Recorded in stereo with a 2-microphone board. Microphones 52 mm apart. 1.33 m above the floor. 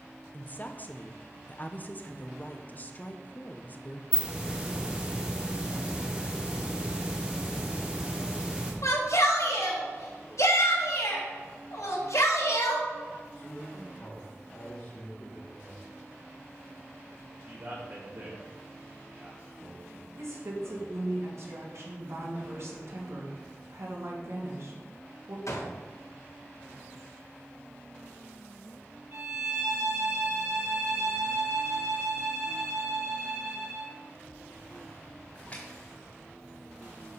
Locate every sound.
0.3 s a woman speaking: 35° left (ahead or behind), 0.9 m
4.1 s a hiss: 15° right (ahead or behind), 1.9 m
8.8 s a shout: 80° left, 2.5 m
13.3 s a man speaking: 25° left (ahead or behind), 3 m
17.5 s a man speaking: 45° right (ahead or behind), 2 m
20.2 s a woman speaking: 65° right (ahead or behind), 2.5 m
25.5 s a gunshot: 80° left, 1.5 m
29.1 s a violin: 70° right (ahead or behind), 4.5 m
35.4 s a splash: 25° left (ahead or behind), 3.5 m